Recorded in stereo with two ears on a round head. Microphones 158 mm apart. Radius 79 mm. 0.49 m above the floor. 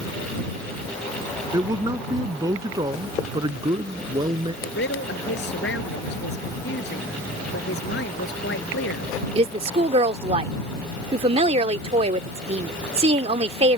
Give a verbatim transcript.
It will not be a boat at all, but a good, well-made... The riddle of his surroundings was confusing, but his mind was quite clear. It is the schoolgirl's life, who familiarly toy with its demons, seeing only favor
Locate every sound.
1.5 s a man speaking: 20° right (ahead or behind); by 4.5 s 25° right (ahead or behind)
4.6 s a woman speaking: 65° left (ahead or behind)
9.3 s a woman speaking: 35° right (ahead or behind)